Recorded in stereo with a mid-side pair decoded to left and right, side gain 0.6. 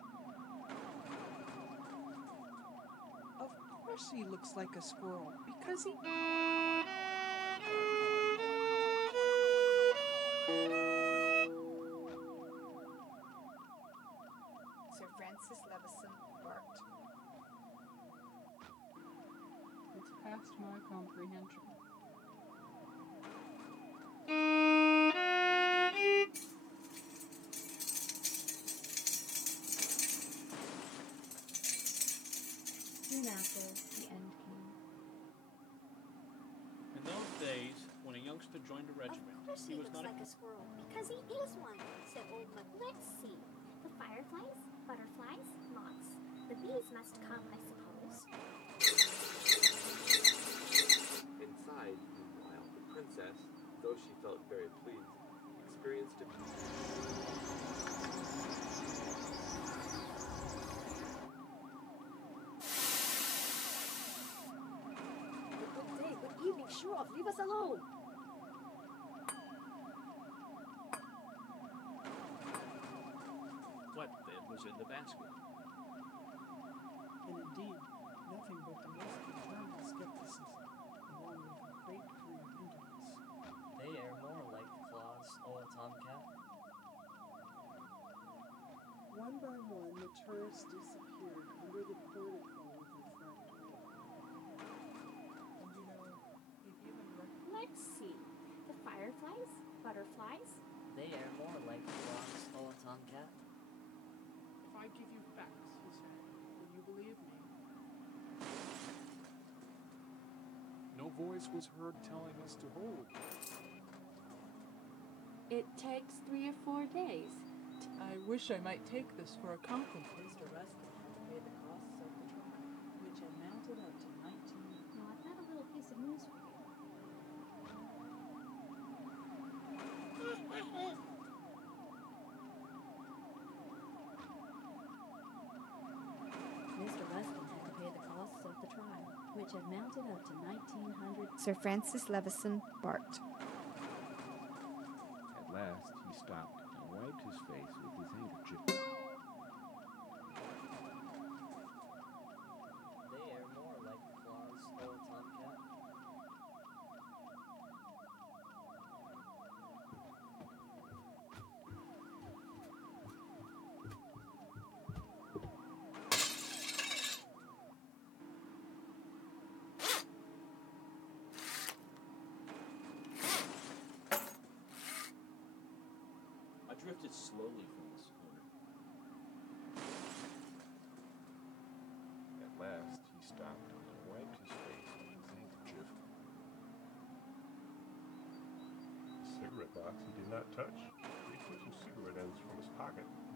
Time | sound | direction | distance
3.4 | a woman speaking | 70° left | 1.8 m
6.0 | a violin | 40° right | 0.7 m
10.5 | a guitar | 35° left | 1.6 m
14.9 | a woman speaking | 70° left | 4.5 m
19.9 | a woman speaking | 35° left | 3 m
24.3 | a violin | 35° left | 1.9 m
26.4 | cutlery clinking | 35° left | 4 m
33.1 | a woman speaking | 65° left | 3 m
36.9 | a man speaking | 45° left | 1.9 m
39.1 | a woman speaking | 45° left | 3.5 m
42.7 | a woman speaking | 55° left | 3 m
48.8 | an alarm | 70° left | 3.5 m
51.4 | a man speaking | 50° left | 4 m
56.4 | a bird | 50° left | 2.5 m
62.6 | frying | 60° left | 3 m
65.6 | a woman speaking | 45° left | 3 m
69.3 | a chime | 55° left | 2.5 m
73.9 | a man speaking | 40° left | 1.4 m
77.3 | a man speaking | 55° left | 2.5 m
83.7 | a man speaking | 40° left | 3.5 m
89.1 | a woman speaking | 50° left | 3 m
95.6 | a woman speaking | 35° left | 2.5 m
97.5 | a woman speaking | 55° left | 3 m
100.9 | a man speaking | 60° left | 1.9 m
104.6 | a woman speaking | 65° left | 1.7 m
110.9 | a man speaking | 15° right | 1.0 m
113.2 | a dropped coin | 60° left | 2.5 m
115.5 | a woman speaking | 55° right | 1.0 m
118.0 | a woman speaking | 40° right | 1.1 m
120.1 | a woman speaking | 60° left | 3 m
124.9 | a woman speaking | 55° left | 3 m
130.2 | laughter | 40° left | 1.5 m
136.8 | a woman speaking | 65° left | 2 m
141.4 | a woman speaking | 20° right | 0.5 m
145.3 | a man speaking | 65° left | 0.8 m
148.7 | a guitar | 55° left | 1.6 m
153.0 | a man speaking | 55° left | 4 m
159.9 | a cupboard door | 25° left | 1.6 m
166.1 | breaking glass | 20° left | 1.7 m
169.8 | keys jangling | 60° left | 0.7 m
174.1 | keys jangling | 30° left | 0.8 m
176.7 | a man speaking | 60° left | 3 m
182.4 | a man speaking | 20° left | 1.7 m
189.2 | a man speaking | 35° left | 3 m